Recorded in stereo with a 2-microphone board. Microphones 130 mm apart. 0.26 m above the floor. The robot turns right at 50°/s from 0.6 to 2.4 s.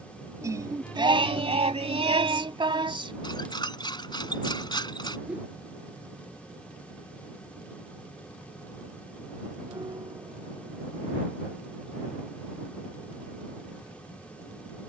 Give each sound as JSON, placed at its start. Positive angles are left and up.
{"t": 0.4, "sound": "singing", "azimuth_deg": -145}
{"t": 3.2, "sound": "a squeak", "side_deg": 35}
{"t": 5.3, "sound": "a whoosh", "side_deg": -10}
{"t": 9.7, "sound": "a piano", "side_deg": -30}